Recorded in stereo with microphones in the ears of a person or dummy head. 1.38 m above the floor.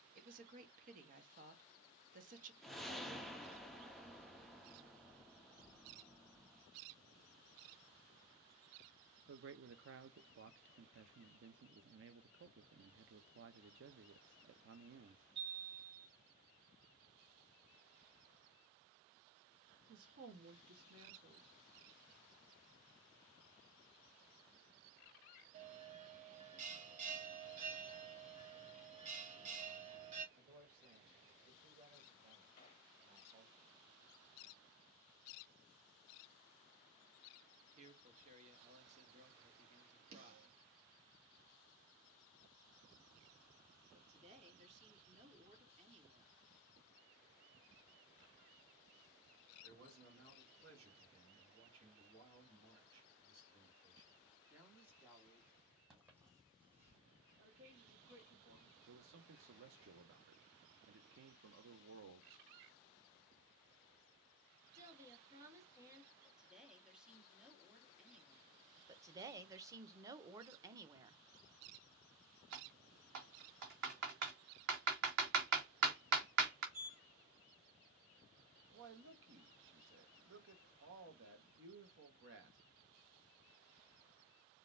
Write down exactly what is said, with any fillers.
It was a great pity, I thought, that such a So great were the crowds that flocked to confession that Vincent was unable to cope with them and had to apply to the Jesuits at Amiens. His home was dismantled. The door slammed. The two letters vanished, and I bolted. Here, Pulcheria Alexandrovna began to cry. But today there seemed no order anywhere. There was an amount of pleasure to him in watching the wild march of this communication. Down this gallery, occasions of great performance. There was something celestial about it, and it came from other worlds. Sylvia, promise, and... But today there seemed no order anywhere. But today there seemed no order anywhere. Why, looky, she said. Look at all that beautiful grass.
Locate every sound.
0.1 s a woman speaking: 45° right (ahead or behind), 1.3 m
2.6 s a whoosh: 5° left (ahead or behind), 0.7 m
9.3 s a man speaking: 65° right (ahead or behind), 0.7 m
15.3 s a chime: 50° right (ahead or behind), 2 m
19.9 s a woman speaking: 75° right (ahead or behind), 1.3 m
25.5 s a bell: 40° right (ahead or behind), 1.8 m
30.4 s a man speaking: 45° right (ahead or behind), 1.3 m
32.6 s a gunshot: 25° left (ahead or behind), 0.9 m
37.8 s a man speaking: 40° right (ahead or behind), 1.3 m
40.1 s a snare drum: 80° right, 2 m
43.9 s a woman speaking: 35° right (ahead or behind), 3 m
49.6 s a man speaking: 75° right (ahead or behind), 3 m
54.5 s a man speaking: 10° right (ahead or behind), 2.5 m
55.9 s footsteps: 5° right (ahead or behind), 2.5 m; by 57.0 s 35° right (ahead or behind), 2.5 m
57.4 s a woman speaking: 70° right (ahead or behind), 1.7 m
58.9 s a man speaking: 70° right (ahead or behind), 0.8 m
64.8 s a woman speaking: 15° right (ahead or behind), 1.6 m
66.2 s a woman speaking: 5° right (ahead or behind), 1.6 m
68.9 s a woman speaking: 20° right (ahead or behind), 0.6 m
72.5 s typing on a keyboard: 65° right (ahead or behind), 1.7 m
76.7 s a sliding door: 75° right (ahead or behind), 2.5 m
78.7 s a man speaking: 70° right (ahead or behind), 1.4 m